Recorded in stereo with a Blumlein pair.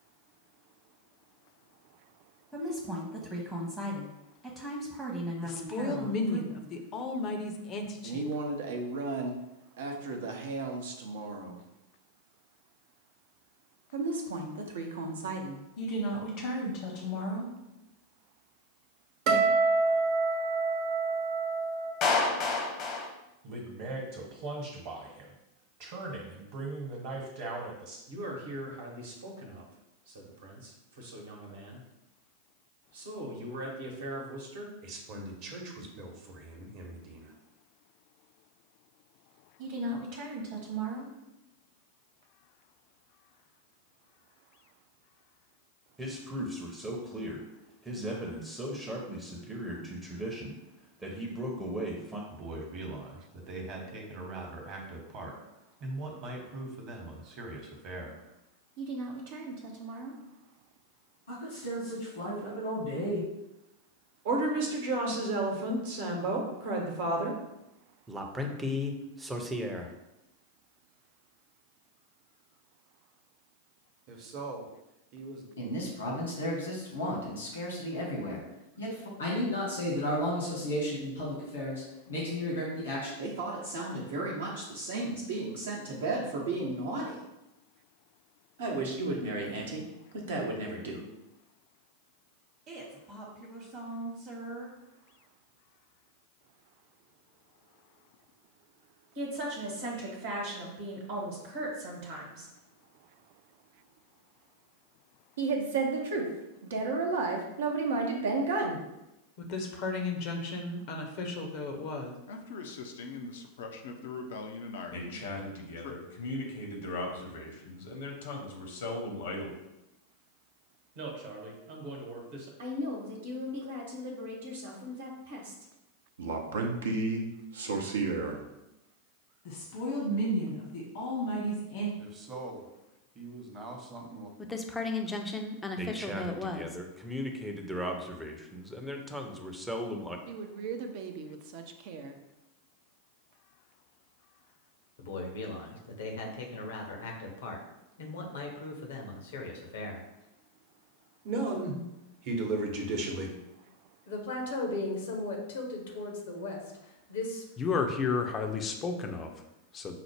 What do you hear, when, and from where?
2.5 s a woman speaking: 5° right, 0.8 m
5.4 s a woman speaking: 30° left, 0.6 m
8.0 s a man speaking: 60° right, 0.6 m
13.9 s a woman speaking: 65° right, 0.7 m
15.8 s a woman speaking: 55° left, 0.9 m
19.3 s a guitar: 50° right, 1.0 m
22.0 s a clap: 35° left, 0.8 m
23.4 s a man speaking: 45° right, 1.1 m
28.1 s a man speaking: 60° right, 1.0 m
34.8 s a man speaking: 40° right, 1.0 m
39.6 s a woman speaking: 45° right, 1.2 m
46.0 s a man speaking: 10° right, 0.7 m
52.3 s a man speaking: 35° right, 1.1 m
58.8 s a woman speaking: 50° right, 0.6 m
61.3 s a man speaking: 70° left, 1.3 m
64.2 s a woman speaking: 55° right, 1.0 m
68.1 s a man speaking: 10° right, 0.6 m
74.1 s a man speaking: 40° right, 0.9 m
75.6 s a man speaking: 70° left, 1.3 m
79.2 s a man speaking: 70° left, 1.3 m
83.2 s a woman speaking: 60° right, 0.8 m
88.6 s a man speaking: 60° right, 0.9 m
92.7 s a woman speaking: 25° right, 0.9 m
99.2 s a woman speaking: 55° right, 1.1 m
105.4 s a woman speaking: 65° right, 0.7 m
109.4 s a woman speaking: 45° left, 0.7 m
112.3 s a man speaking: 60° left, 0.5 m
114.9 s a man speaking: 60° left, 0.9 m
121.0 s a man speaking: 50° right, 1.1 m
122.6 s a woman speaking: 60° right, 1.0 m
126.2 s a man speaking: 65° right, 0.6 m
129.4 s a woman speaking: 55° left, 1.0 m
132.0 s a man speaking: 30° right, 0.9 m
134.4 s a woman speaking: 10° left, 0.5 m
135.8 s a man speaking: 5° right, 0.6 m
140.3 s a woman speaking: 45° right, 0.5 m
145.0 s a man speaking: 60° left, 0.8 m
151.2 s a man speaking: 45° right, 0.9 m
154.1 s a woman speaking: 60° left, 0.8 m
157.6 s a man speaking: 25° left, 0.5 m